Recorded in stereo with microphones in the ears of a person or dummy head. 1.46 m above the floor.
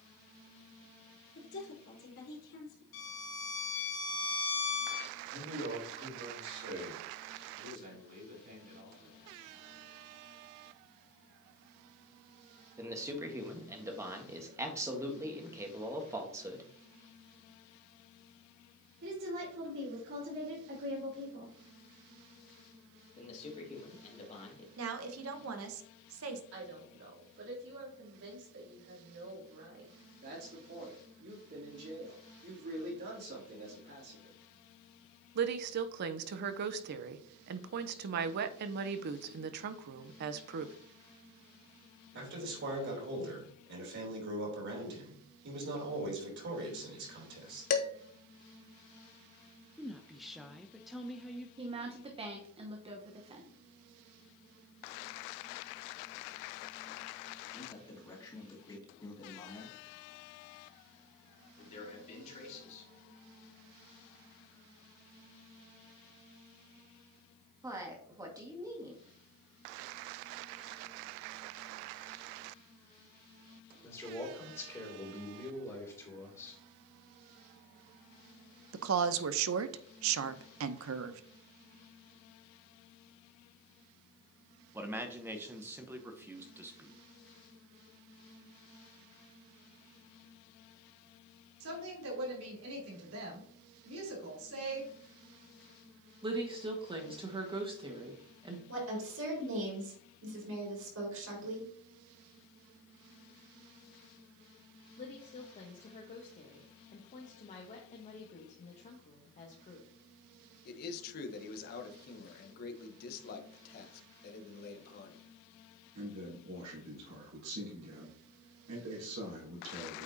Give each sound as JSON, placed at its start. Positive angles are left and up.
{"t": 1.4, "sound": "a woman speaking", "side_deg": 65, "distance_m": 3.5}
{"t": 2.9, "sound": "a violin", "side_deg": 80, "distance_m": 1.9}
{"t": 5.3, "sound": "a man speaking", "side_deg": -75, "distance_m": 4.0}
{"t": 7.5, "sound": "a man speaking", "side_deg": -55, "distance_m": 3.5}
{"t": 12.8, "sound": "a man speaking", "side_deg": -20, "distance_m": 1.2}
{"t": 19.0, "sound": "a woman speaking", "side_deg": -65, "distance_m": 3.5}
{"t": 23.1, "sound": "a man speaking", "side_deg": 30, "distance_m": 1.9}
{"t": 24.8, "sound": "a woman speaking", "side_deg": -85, "distance_m": 1.0}
{"t": 26.5, "sound": "a woman speaking", "side_deg": -70, "distance_m": 3.0}
{"t": 30.2, "sound": "a man speaking", "side_deg": -50, "distance_m": 2.5}
{"t": 35.4, "sound": "a woman speaking", "side_deg": -55, "distance_m": 0.6}
{"t": 42.1, "sound": "a man speaking", "side_deg": -60, "distance_m": 3.0}
{"t": 47.7, "sound": "dishes clattering", "side_deg": 55, "distance_m": 0.8}
{"t": 49.8, "sound": "a woman speaking", "side_deg": -5, "distance_m": 0.5}
{"t": 51.6, "sound": "a woman speaking", "side_deg": -25, "distance_m": 0.9}
{"t": 57.5, "sound": "a man speaking", "side_deg": 20, "distance_m": 2.0}
{"t": 61.6, "sound": "a man speaking", "side_deg": 40, "distance_m": 3.5}
{"t": 67.6, "sound": "a woman speaking", "side_deg": -15, "distance_m": 1.6}
{"t": 73.8, "sound": "a man speaking", "side_deg": 10, "distance_m": 2.5}
{"t": 78.7, "sound": "a woman speaking", "side_deg": -75, "distance_m": 0.6}
{"t": 84.7, "sound": "a man speaking", "side_deg": -15, "distance_m": 0.9}
{"t": 91.6, "sound": "a woman speaking", "side_deg": -90, "distance_m": 3.0}
{"t": 96.2, "sound": "a woman speaking", "side_deg": -25, "distance_m": 1.4}
{"t": 98.7, "sound": "a woman speaking", "side_deg": -85, "distance_m": 4.5}
{"t": 105.0, "sound": "a woman speaking", "side_deg": 45, "distance_m": 1.1}
{"t": 110.7, "sound": "a man speaking", "side_deg": 50, "distance_m": 0.9}
{"t": 116.0, "sound": "a man speaking", "side_deg": -85, "distance_m": 3.5}